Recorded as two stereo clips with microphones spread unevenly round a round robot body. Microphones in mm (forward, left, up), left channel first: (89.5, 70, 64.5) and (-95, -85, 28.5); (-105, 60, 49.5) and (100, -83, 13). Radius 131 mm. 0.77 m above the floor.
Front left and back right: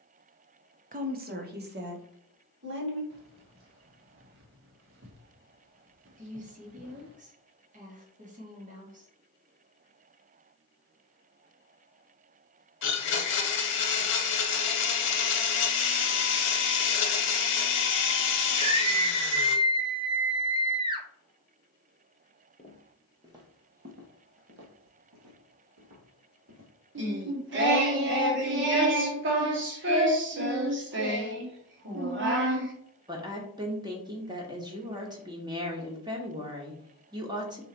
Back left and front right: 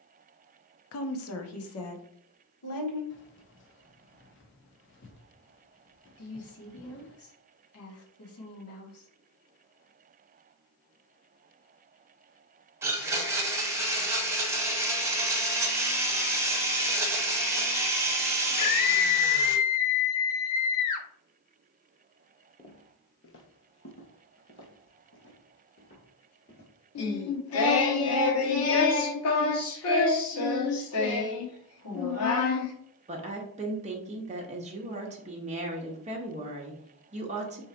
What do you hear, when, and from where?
0.9 s a woman speaking: 175° left, 0.7 m; by 3.0 s straight behind, 2 m
3.1 s keys jangling: 170° right, 1.1 m
6.2 s a woman speaking: 170° left, 1.3 m
12.8 s a blender: 50° left, 0.8 m
18.6 s a scream: 155° left, 1.0 m
22.6 s footsteps: 95° left, 1.0 m; by 26.7 s 170° right, 3.5 m
26.9 s singing: straight behind, 1.0 m
33.1 s a woman speaking: 80° right, 0.9 m